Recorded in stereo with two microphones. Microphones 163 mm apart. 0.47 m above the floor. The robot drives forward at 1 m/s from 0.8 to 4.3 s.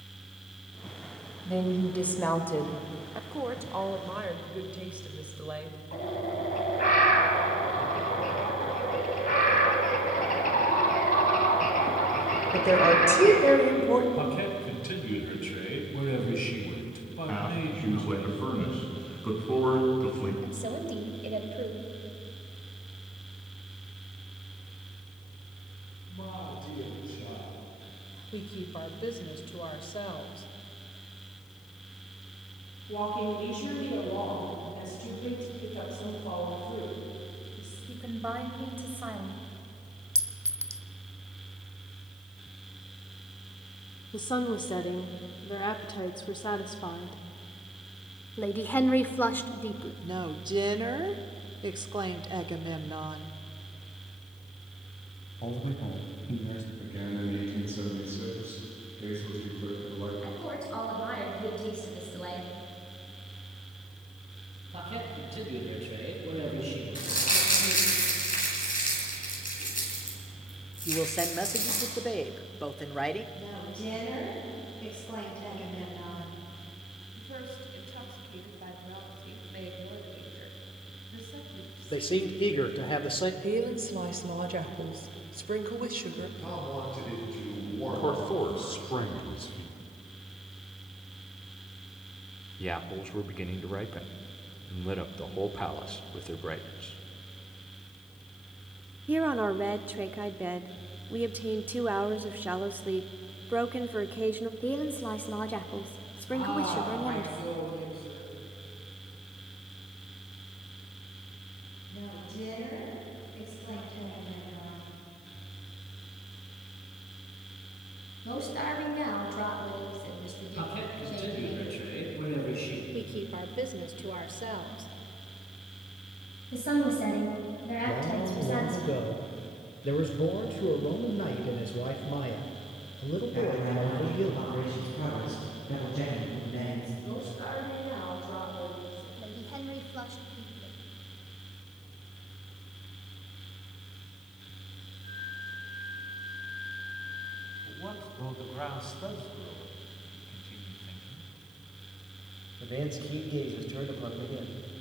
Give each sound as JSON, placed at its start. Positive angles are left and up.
{"t": 1.4, "sound": "a woman speaking", "side_deg": 5, "distance_m": 2.5}
{"t": 3.1, "sound": "a woman speaking", "side_deg": -20, "distance_m": 0.7}
{"t": 5.9, "sound": "a bird", "side_deg": 60, "distance_m": 2.5}
{"t": 12.5, "sound": "a woman speaking", "side_deg": 15, "distance_m": 2.0}
{"t": 14.1, "sound": "a man speaking", "side_deg": 65, "distance_m": 3.0}
{"t": 17.3, "sound": "a man speaking", "side_deg": 5, "distance_m": 5.0}
{"t": 20.4, "sound": "a woman speaking", "side_deg": -55, "distance_m": 2.5}
{"t": 26.1, "sound": "a man speaking", "side_deg": 60, "distance_m": 7.0}
{"t": 28.3, "sound": "a woman speaking", "side_deg": 35, "distance_m": 1.4}
{"t": 32.9, "sound": "a woman speaking", "side_deg": 50, "distance_m": 10.0}
{"t": 37.9, "sound": "a woman speaking", "side_deg": -10, "distance_m": 2.5}
{"t": 40.1, "sound": "a clink", "side_deg": -15, "distance_m": 0.8}
{"t": 44.1, "sound": "a woman speaking", "side_deg": 25, "distance_m": 0.9}
{"t": 48.4, "sound": "a woman speaking", "side_deg": 15, "distance_m": 0.9}
{"t": 50.0, "sound": "a woman speaking", "side_deg": -25, "distance_m": 0.8}
{"t": 55.4, "sound": "a man speaking", "side_deg": 50, "distance_m": 3.0}
{"t": 56.8, "sound": "a man speaking", "side_deg": -15, "distance_m": 9.0}
{"t": 60.2, "sound": "a woman speaking", "side_deg": 5, "distance_m": 6.0}
{"t": 64.7, "sound": "a man speaking", "side_deg": -40, "distance_m": 8.5}
{"t": 67.0, "sound": "crumpling", "side_deg": 55, "distance_m": 5.5}
{"t": 70.8, "sound": "a man speaking", "side_deg": 5, "distance_m": 0.8}
{"t": 73.3, "sound": "a woman speaking", "side_deg": 5, "distance_m": 9.0}
{"t": 77.2, "sound": "a woman speaking", "side_deg": -65, "distance_m": 3.0}
{"t": 81.9, "sound": "a man speaking", "side_deg": 30, "distance_m": 1.1}
{"t": 83.4, "sound": "a woman speaking", "side_deg": -60, "distance_m": 1.5}
{"t": 86.4, "sound": "a man speaking", "side_deg": 5, "distance_m": 9.0}
{"t": 88.0, "sound": "a man speaking", "side_deg": 35, "distance_m": 1.5}
{"t": 92.6, "sound": "a man speaking", "side_deg": 5, "distance_m": 1.0}
{"t": 99.1, "sound": "a woman speaking", "side_deg": -10, "distance_m": 0.7}
{"t": 104.6, "sound": "a woman speaking", "side_deg": 10, "distance_m": 0.8}
{"t": 106.3, "sound": "a woman speaking", "side_deg": 70, "distance_m": 6.5}
{"t": 111.9, "sound": "a woman speaking", "side_deg": 70, "distance_m": 10.0}
{"t": 118.2, "sound": "a woman speaking", "side_deg": 70, "distance_m": 3.5}
{"t": 120.5, "sound": "a man speaking", "side_deg": 75, "distance_m": 5.0}
{"t": 122.9, "sound": "a woman speaking", "side_deg": -55, "distance_m": 1.3}
{"t": 126.5, "sound": "a woman speaking", "side_deg": 65, "distance_m": 3.0}
{"t": 127.8, "sound": "a man speaking", "side_deg": 55, "distance_m": 1.5}
{"t": 133.3, "sound": "a man speaking", "side_deg": 80, "distance_m": 9.0}
{"t": 137.0, "sound": "a woman speaking", "side_deg": 35, "distance_m": 7.5}
{"t": 139.2, "sound": "a woman speaking", "side_deg": -20, "distance_m": 2.0}
{"t": 145.0, "sound": "a flute", "side_deg": 60, "distance_m": 5.0}
{"t": 147.7, "sound": "a man speaking", "side_deg": 5, "distance_m": 3.0}
{"t": 152.6, "sound": "a man speaking", "side_deg": -25, "distance_m": 2.5}